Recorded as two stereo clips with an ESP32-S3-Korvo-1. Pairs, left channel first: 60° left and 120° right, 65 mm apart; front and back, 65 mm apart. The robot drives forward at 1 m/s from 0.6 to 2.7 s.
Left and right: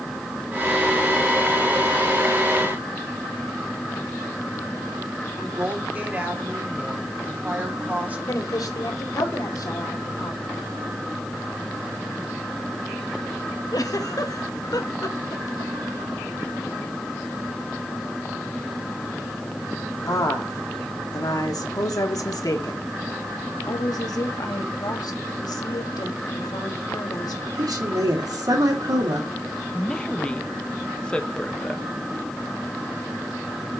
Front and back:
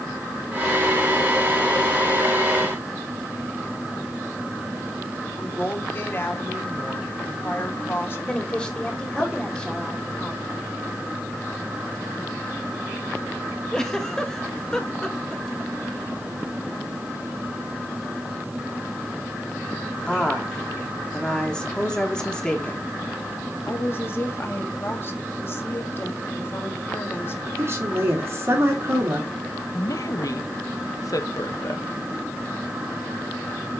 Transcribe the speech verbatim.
Goldgate Avenue North, Empire Cross. Gonna fish the empty coconut shell out of the pond. Ah, and I suppose I was mistaken. Always as if I had crossed the sea of death and found paradise patiently in a semi-coma. Mary, said Bertha.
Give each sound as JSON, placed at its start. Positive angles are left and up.
{"t": 5.4, "sound": "a woman speaking", "azimuth_deg": -55, "distance_m": 2.5}
{"t": 8.3, "sound": "a woman speaking", "azimuth_deg": 75, "distance_m": 3.0}
{"t": 13.7, "sound": "a giggle", "azimuth_deg": 80, "distance_m": 1.1}
{"t": 20.1, "sound": "a woman speaking", "azimuth_deg": 80, "distance_m": 2.5}
{"t": 23.7, "sound": "a woman speaking", "azimuth_deg": 55, "distance_m": 1.7}
{"t": 27.5, "sound": "a woman speaking", "azimuth_deg": -130, "distance_m": 2.5}
{"t": 29.7, "sound": "a woman speaking", "azimuth_deg": -15, "distance_m": 1.3}